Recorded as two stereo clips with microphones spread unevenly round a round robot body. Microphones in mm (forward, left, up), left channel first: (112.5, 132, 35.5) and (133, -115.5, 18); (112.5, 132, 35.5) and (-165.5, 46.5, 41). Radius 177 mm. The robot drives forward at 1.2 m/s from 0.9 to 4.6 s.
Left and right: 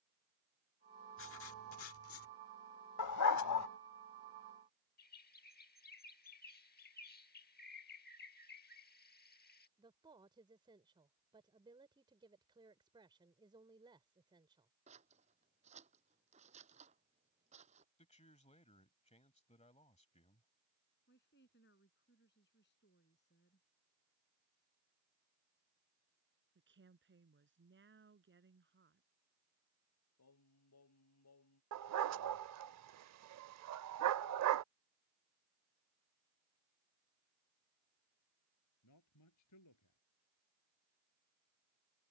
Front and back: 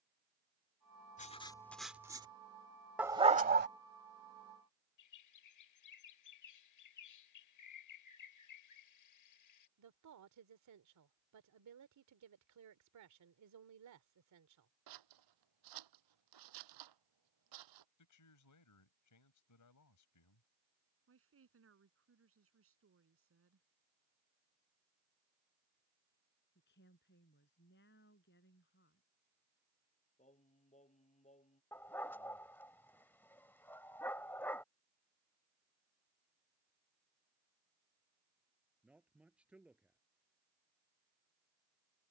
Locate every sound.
1.2 s writing: 75° left; by 2.4 s 125° left
3.0 s a dog barking: 110° left; by 3.7 s 140° left
5.0 s a bird: 40° left
9.8 s a woman speaking: 160° right
14.9 s scissors: 160° right
18.0 s a man speaking: 30° left
21.1 s a woman speaking: 155° left
26.6 s a woman speaking: 45° right
30.2 s singing: 85° left
31.7 s a dog barking: 65° right
38.8 s a man speaking: 110° left